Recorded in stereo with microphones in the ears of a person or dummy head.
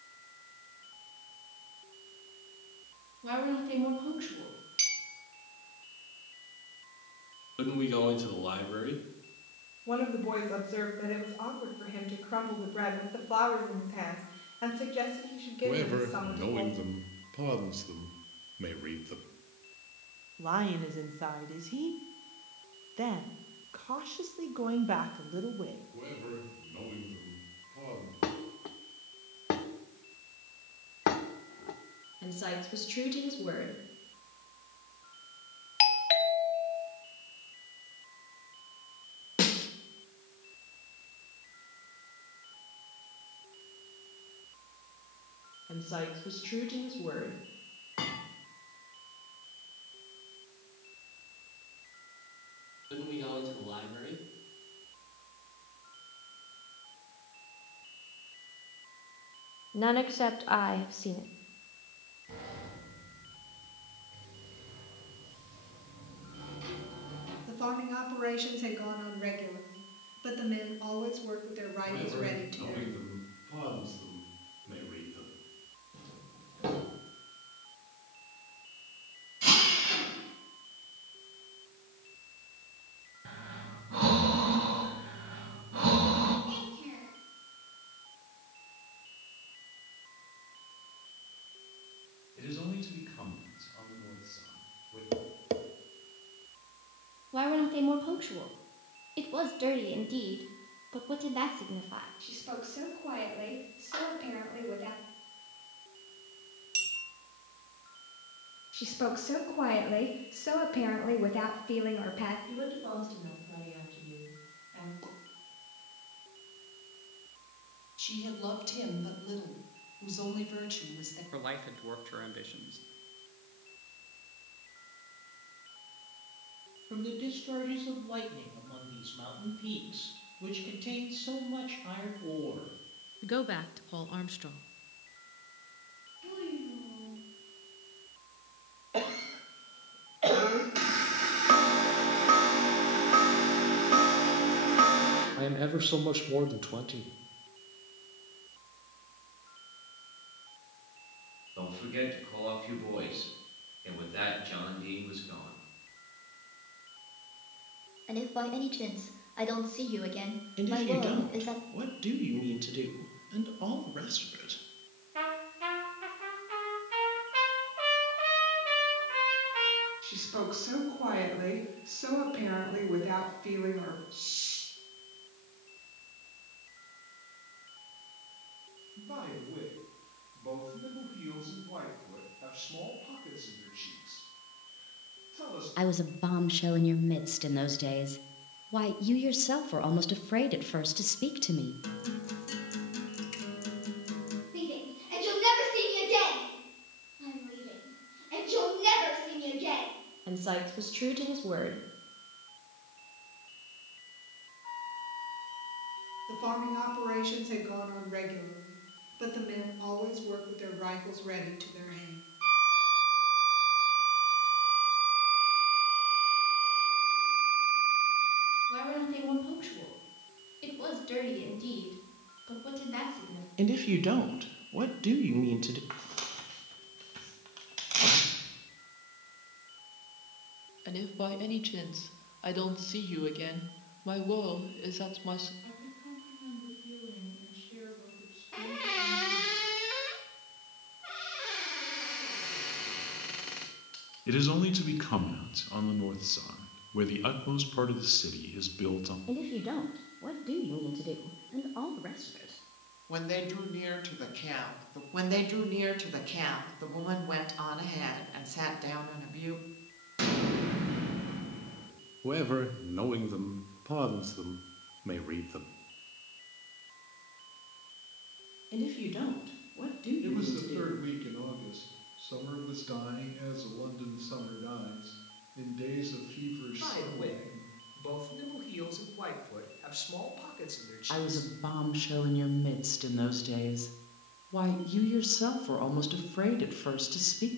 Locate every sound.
3.2 s a woman speaking: 70° right (ahead or behind), 2.5 m
4.8 s a clink: 65° right (ahead or behind), 1.7 m
7.6 s a man speaking: 80° left, 1.7 m
9.9 s a woman speaking: 35° left (ahead or behind), 2 m
15.6 s a man speaking: 45° right (ahead or behind), 0.8 m
20.4 s a woman speaking: 35° right (ahead or behind), 0.6 m
25.9 s a man speaking: 55° right (ahead or behind), 3.5 m
28.2 s dishes clattering: 55° left (ahead or behind), 0.7 m
32.2 s a woman speaking: 60° left (ahead or behind), 1.8 m
35.8 s a doorbell: 35° left (ahead or behind), 0.5 m
39.4 s a snare drum: 45° left (ahead or behind), 0.6 m
45.7 s a woman speaking: 25° left (ahead or behind), 1.2 m
48.0 s a thud: 65° left (ahead or behind), 1.7 m
52.9 s a man speaking: 25° left (ahead or behind), 4 m
59.7 s a woman speaking: 30° left (ahead or behind), 0.6 m
62.3 s a sliding door: 60° right (ahead or behind), 3.5 m
67.5 s a woman speaking: 70° right (ahead or behind), 2 m
71.8 s a man speaking: 75° right (ahead or behind), 5.5 m
75.9 s a doorbell: 45° right (ahead or behind), 2.5 m
79.4 s a drill: 60° right (ahead or behind), 6 m
83.2 s breathing: 60° right (ahead or behind), 1.3 m
86.5 s a child speaking: 45° right (ahead or behind), 5.5 m
92.3 s a man speaking: 25° left (ahead or behind), 4 m
95.1 s tapping: 40° right (ahead or behind), 0.6 m
97.3 s a woman speaking: 25° right (ahead or behind), 0.9 m
102.2 s a woman speaking: 40° right (ahead or behind), 3 m
103.9 s a clap: 80° right, 5.5 m
106.8 s a clink: 40° right (ahead or behind), 0.8 m
108.7 s a woman speaking: 60° left (ahead or behind), 1.1 m
112.5 s a woman speaking: 60° right (ahead or behind), 6 m
115.0 s a pop: 30° right (ahead or behind), 3 m
118.0 s a woman speaking: 60° left (ahead or behind), 2.5 m
121.3 s a man speaking: 55° right (ahead or behind), 0.7 m
126.9 s a man speaking: 35° right (ahead or behind), 1.7 m
133.2 s a woman speaking: 60° left (ahead or behind), 0.5 m
136.2 s a child speaking: 55° right (ahead or behind), 6.5 m
138.9 s a cough: 25° right (ahead or behind), 1.0 m
140.8 s a chime: 30° right (ahead or behind), 1.1 m
145.4 s a man speaking: 20° right (ahead or behind), 0.6 m
151.6 s a man speaking: 65° right (ahead or behind), 4.5 m
158.1 s a woman speaking: 5° left (ahead or behind), 1.7 m
160.6 s a woman speaking: 45° right (ahead or behind), 1.5 m
165.2 s a trumpet: 40° right (ahead or behind), 2.5 m
170.0 s a woman speaking: 70° right (ahead or behind), 3 m
174.1 s a hiss: 45° right (ahead or behind), 0.8 m
179.0 s a man speaking: 55° right (ahead or behind), 2.5 m
185.8 s a woman speaking: 50° left (ahead or behind), 0.6 m
191.8 s a guitar: 80° left, 0.9 m
194.5 s a shout: 50° right (ahead or behind), 4 m
200.3 s a woman speaking: 25° right (ahead or behind), 0.7 m
204.6 s a flute: 30° left (ahead or behind), 2.5 m
206.3 s a woman speaking: 55° right (ahead or behind), 3 m
212.4 s a violin: 60° right (ahead or behind), 0.7 m
218.7 s a woman speaking: 55° left (ahead or behind), 2.5 m
223.6 s a woman speaking: 35° right (ahead or behind), 0.7 m
225.9 s tearing paper: 35° right (ahead or behind), 0.9 m
230.8 s a woman speaking: 45° left (ahead or behind), 1.0 m
235.6 s a woman speaking: 85° right, 6 m
238.5 s a squeak: 10° left (ahead or behind), 1.2 m
244.3 s a man speaking: 85° left, 1.0 m
249.3 s a woman speaking: 5° left (ahead or behind), 0.6 m
253.1 s a woman speaking: 60° left (ahead or behind), 1.5 m
255.1 s a woman speaking: 80° right, 1.4 m
260.2 s an explosion: 50° right (ahead or behind), 1.4 m
262.2 s a man speaking: 15° right (ahead or behind), 0.5 m
268.7 s a woman speaking: 45° left (ahead or behind), 2 m
270.2 s a man speaking: 60° right (ahead or behind), 1.5 m
276.7 s a man speaking: 75° left (ahead or behind), 2.0 m
281.1 s a woman speaking: 70° left (ahead or behind), 1.1 m